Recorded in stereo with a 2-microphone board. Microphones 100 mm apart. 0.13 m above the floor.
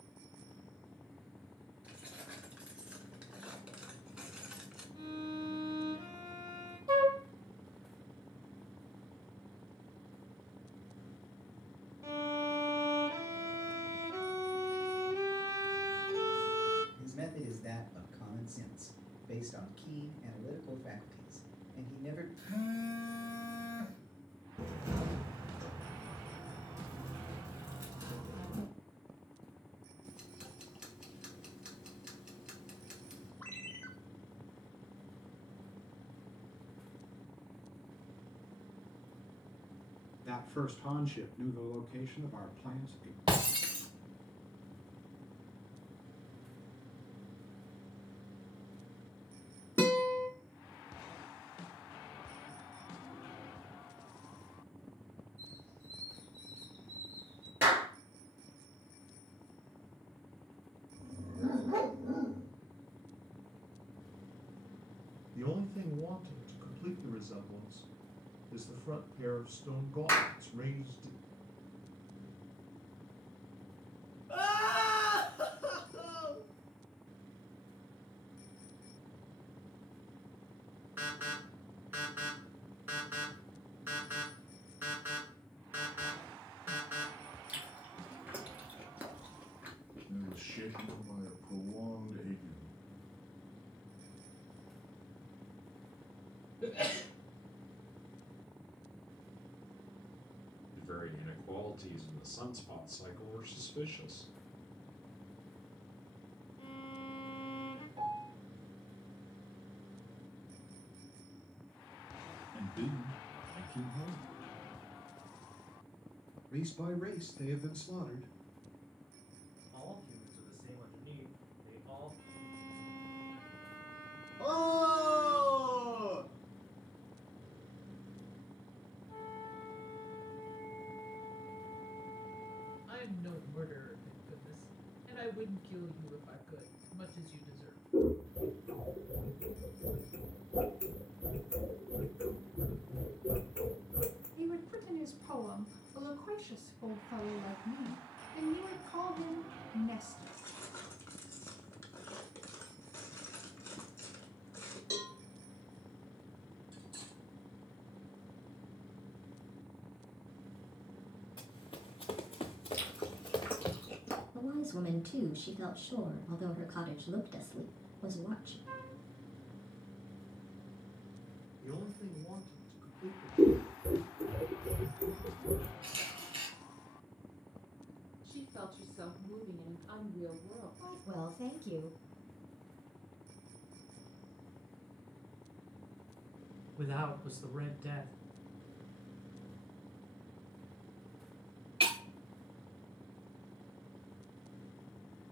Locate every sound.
1.8 s keys jangling: 15° right (ahead or behind), 1.5 m; by 4.8 s 5° right (ahead or behind), 0.9 m
5.0 s a violin: 40° right (ahead or behind), 2 m
6.9 s a flute: 40° right (ahead or behind), 0.8 m
12.0 s a violin: 35° right (ahead or behind), 0.6 m
16.9 s a man speaking: 10° right (ahead or behind), 2.5 m
22.4 s a phone buzzing: 35° right (ahead or behind), 2 m
24.6 s a cupboard door: 35° right (ahead or behind), 1.3 m
30.0 s ticking: 10° right (ahead or behind), 1.3 m
33.4 s a ringtone: 20° left (ahead or behind), 0.6 m
40.2 s a man speaking: centre (ahead or behind), 1.9 m
43.3 s breaking glass: 55° right (ahead or behind), 2 m
49.8 s a guitar: 25° left (ahead or behind), 1.0 m
55.4 s a squeak: 20° right (ahead or behind), 2 m
57.6 s a clap: 20° right (ahead or behind), 2.5 m
61.0 s a dog barking: 35° right (ahead or behind), 2.5 m
65.3 s a man speaking: 25° right (ahead or behind), 1.1 m
70.1 s a clap: 25° left (ahead or behind), 1.4 m
74.3 s crying: 15° left (ahead or behind), 1.2 m
81.0 s an alarm: 20° right (ahead or behind), 1.8 m
87.5 s chewing: 15° right (ahead or behind), 1.1 m
90.1 s a man speaking: 5° left (ahead or behind), 1.5 m
96.6 s a sneeze: 15° left (ahead or behind), 1.9 m
100.7 s a man speaking: 35° left (ahead or behind), 1.3 m
106.6 s a violin: 65° left (ahead or behind), 0.7 m
108.0 s a piano: 65° right (ahead or behind), 0.7 m
112.5 s a man speaking: 15° left (ahead or behind), 1.7 m
116.5 s a man speaking: 10° left (ahead or behind), 2 m
119.7 s a man speaking: 40° right (ahead or behind), 1.9 m
122.2 s a violin: 25° left (ahead or behind), 1.6 m
124.4 s a shout: 20° right (ahead or behind), 1.6 m
129.1 s a flute: 25° right (ahead or behind), 2.5 m
132.9 s a woman speaking: 20° left (ahead or behind), 1.3 m
137.9 s scissors: 10° right (ahead or behind), 1.7 m
144.4 s a woman speaking: 35° right (ahead or behind), 1.2 m
150.2 s keys jangling: 30° left (ahead or behind), 0.8 m
154.9 s a cowbell: 35° right (ahead or behind), 0.8 m
156.7 s cutlery clinking: 55° right (ahead or behind), 2.5 m
161.4 s running footsteps: 50° left (ahead or behind), 0.8 m; by 163.7 s 45° left (ahead or behind), 0.9 m
162.7 s chewing: 25° left (ahead or behind), 1.3 m
164.3 s a woman speaking: 20° right (ahead or behind), 1.5 m
168.7 s a flute: 5° right (ahead or behind), 0.8 m
171.6 s a man speaking: 25° left (ahead or behind), 1.7 m
173.4 s scissors: 45° right (ahead or behind), 0.5 m
175.8 s a camera shutter: 65° right (ahead or behind), 1.7 m
178.2 s a woman speaking: 50° right (ahead or behind), 2.5 m
180.8 s a woman speaking: 30° right (ahead or behind), 1.2 m
186.8 s a man speaking: 20° right (ahead or behind), 1.1 m
191.8 s breaking glass: 60° right (ahead or behind), 1.8 m